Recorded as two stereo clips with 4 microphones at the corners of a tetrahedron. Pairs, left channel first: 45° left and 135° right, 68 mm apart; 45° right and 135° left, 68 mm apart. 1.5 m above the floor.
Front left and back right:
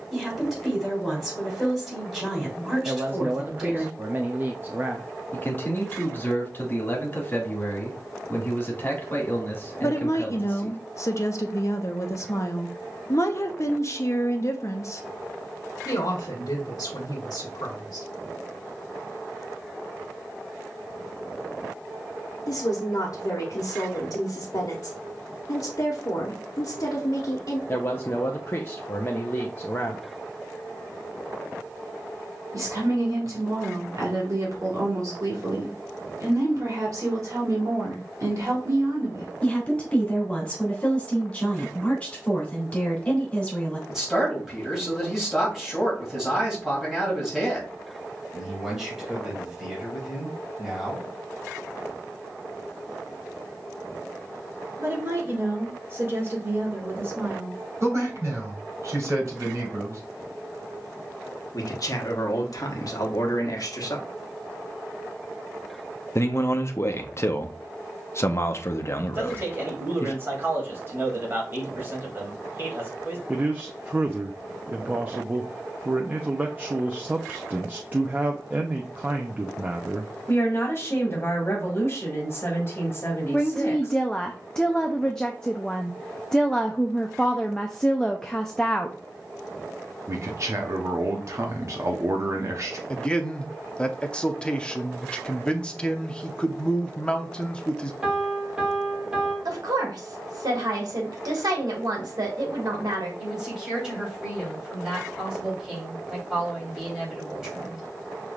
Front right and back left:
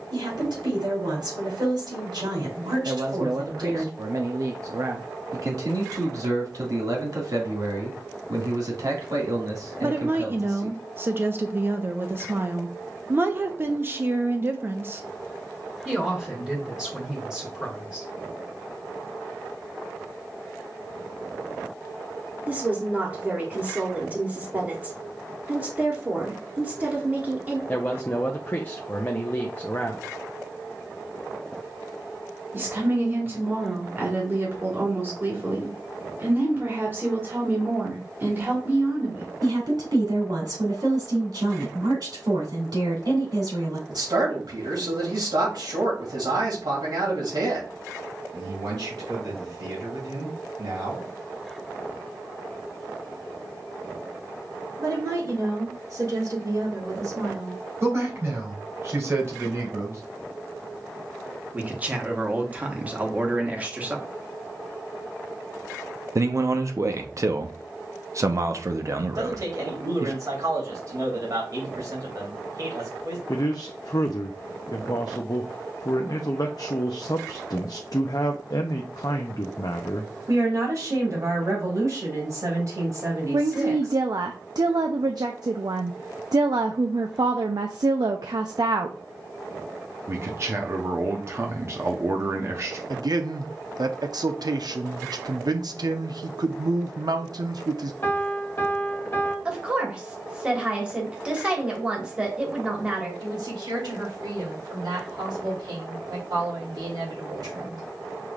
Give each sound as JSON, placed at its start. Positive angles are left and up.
{"t": 0.1, "sound": "a woman speaking", "azimuth_deg": 140, "distance_m": 3.0}
{"t": 2.9, "sound": "a man speaking", "azimuth_deg": 170, "distance_m": 0.5}
{"t": 5.3, "sound": "a man speaking", "azimuth_deg": 105, "distance_m": 1.8}
{"t": 9.8, "sound": "a woman speaking", "azimuth_deg": 80, "distance_m": 0.8}
{"t": 15.8, "sound": "a woman speaking", "azimuth_deg": 50, "distance_m": 1.3}
{"t": 22.5, "sound": "a woman speaking", "azimuth_deg": 70, "distance_m": 1.2}
{"t": 27.7, "sound": "a man speaking", "azimuth_deg": 10, "distance_m": 0.6}
{"t": 32.5, "sound": "a woman speaking", "azimuth_deg": -165, "distance_m": 1.7}
{"t": 39.4, "sound": "a woman speaking", "azimuth_deg": 120, "distance_m": 2.5}
{"t": 43.9, "sound": "a man speaking", "azimuth_deg": 140, "distance_m": 2.0}
{"t": 48.3, "sound": "a man speaking", "azimuth_deg": 145, "distance_m": 1.9}
{"t": 54.8, "sound": "a woman speaking", "azimuth_deg": 170, "distance_m": 1.9}
{"t": 57.8, "sound": "a man speaking", "azimuth_deg": -175, "distance_m": 3.0}
{"t": 61.5, "sound": "a man speaking", "azimuth_deg": 70, "distance_m": 1.1}
{"t": 66.2, "sound": "a man speaking", "azimuth_deg": 95, "distance_m": 0.7}
{"t": 69.2, "sound": "a man speaking", "azimuth_deg": 170, "distance_m": 2.5}
{"t": 73.3, "sound": "a man speaking", "azimuth_deg": -70, "distance_m": 0.5}
{"t": 80.3, "sound": "a woman speaking", "azimuth_deg": 105, "distance_m": 1.7}
{"t": 83.3, "sound": "a woman speaking", "azimuth_deg": 125, "distance_m": 0.5}
{"t": 90.1, "sound": "a man speaking", "azimuth_deg": -175, "distance_m": 0.7}
{"t": 92.9, "sound": "a man speaking", "azimuth_deg": 120, "distance_m": 0.7}
{"t": 98.0, "sound": "a piano", "azimuth_deg": -70, "distance_m": 1.5}
{"t": 99.5, "sound": "a woman speaking", "azimuth_deg": -150, "distance_m": 1.7}
{"t": 103.2, "sound": "a woman speaking", "azimuth_deg": 145, "distance_m": 3.0}